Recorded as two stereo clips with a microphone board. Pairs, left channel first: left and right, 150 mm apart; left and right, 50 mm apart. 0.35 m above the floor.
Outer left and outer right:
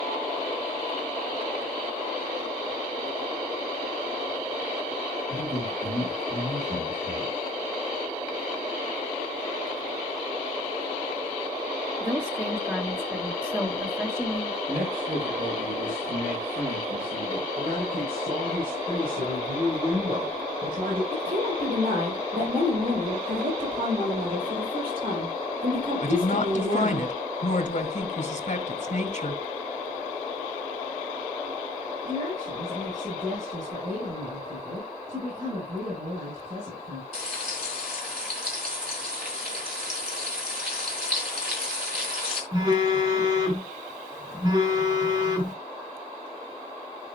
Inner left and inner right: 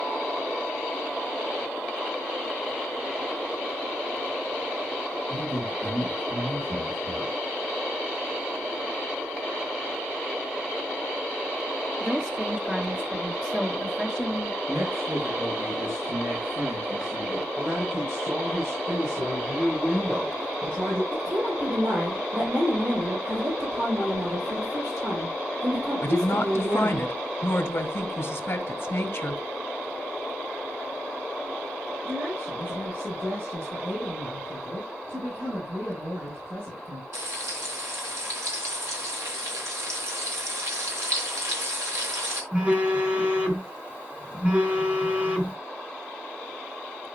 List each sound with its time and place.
5.3 s a man speaking: 55° right (ahead or behind), 2.5 m
12.0 s a woman speaking: 20° right (ahead or behind), 1.0 m
14.7 s a man speaking: 75° right (ahead or behind), 4.5 m
17.6 s a man speaking: 70° right (ahead or behind), 7.5 m
21.1 s a woman speaking: 75° right (ahead or behind), 7.5 m
26.0 s a woman speaking: 55° left (ahead or behind), 2.0 m
32.0 s a woman speaking: 55° right (ahead or behind), 8 m
37.1 s frying: 75° right (ahead or behind), 4 m
42.5 s a phone buzzing: 30° right (ahead or behind), 1.8 m